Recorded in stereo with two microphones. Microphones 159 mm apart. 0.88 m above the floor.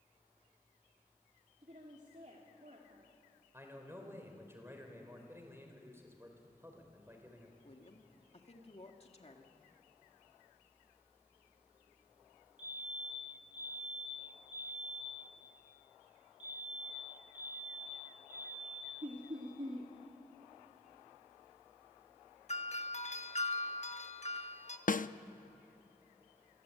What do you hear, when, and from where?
1.6 s a woman speaking: 50° right (ahead or behind), 2.5 m
3.5 s a man speaking: 15° right (ahead or behind), 4 m
7.6 s a woman speaking: 40° left (ahead or behind), 2 m
12.6 s a fire alarm: 50° right (ahead or behind), 7 m
19.0 s laughter: 50° right (ahead or behind), 1.8 m
22.5 s a doorbell: 45° left (ahead or behind), 1.2 m
24.9 s a snare drum: 55° left (ahead or behind), 0.5 m